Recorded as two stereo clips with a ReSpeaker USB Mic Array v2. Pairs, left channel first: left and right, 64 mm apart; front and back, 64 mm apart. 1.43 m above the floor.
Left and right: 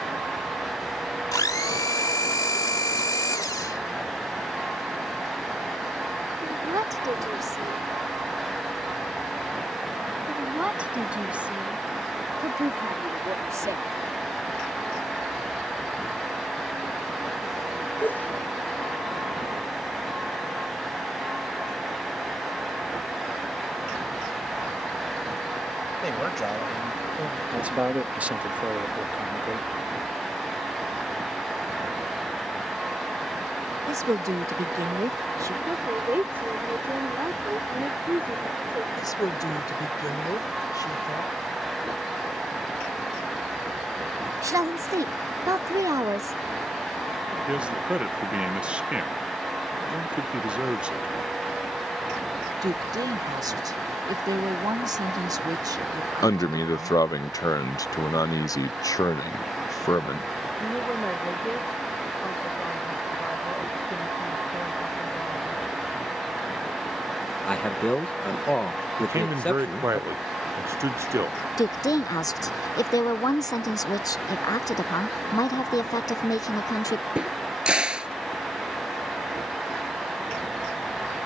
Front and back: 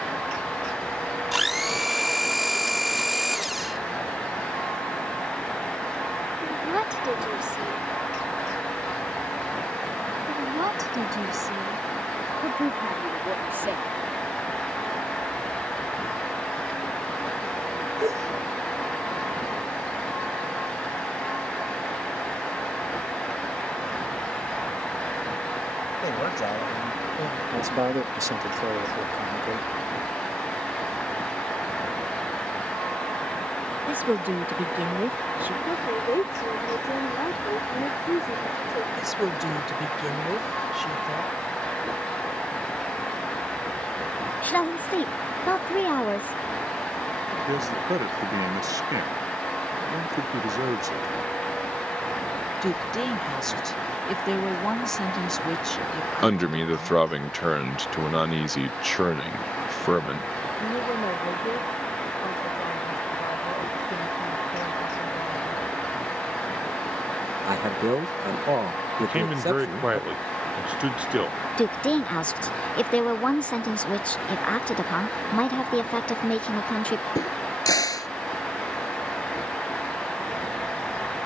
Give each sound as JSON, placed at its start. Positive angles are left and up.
{"t": 1.3, "sound": "a blender", "azimuth_deg": 95}
{"t": 6.4, "sound": "a woman speaking", "azimuth_deg": -105}
{"t": 10.3, "sound": "a woman speaking", "azimuth_deg": -160}
{"t": 12.4, "sound": "a woman speaking", "azimuth_deg": -125}
{"t": 18.0, "sound": "a sneeze", "azimuth_deg": 150}
{"t": 26.0, "sound": "a man speaking", "azimuth_deg": 5}
{"t": 27.5, "sound": "a man speaking", "azimuth_deg": -155}
{"t": 33.9, "sound": "a woman speaking", "azimuth_deg": -120}
{"t": 35.7, "sound": "a woman speaking", "azimuth_deg": -35}
{"t": 39.0, "sound": "a woman speaking", "azimuth_deg": 95}
{"t": 44.4, "sound": "a woman speaking", "azimuth_deg": -60}
{"t": 47.5, "sound": "a man speaking", "azimuth_deg": -160}
{"t": 52.6, "sound": "a woman speaking", "azimuth_deg": -80}
{"t": 56.2, "sound": "a man speaking", "azimuth_deg": 90}
{"t": 60.6, "sound": "a woman speaking", "azimuth_deg": 15}
{"t": 67.4, "sound": "a man speaking", "azimuth_deg": 160}
{"t": 69.0, "sound": "a man speaking", "azimuth_deg": -110}
{"t": 71.6, "sound": "a woman speaking", "azimuth_deg": 70}
{"t": 77.2, "sound": "a crack", "azimuth_deg": -15}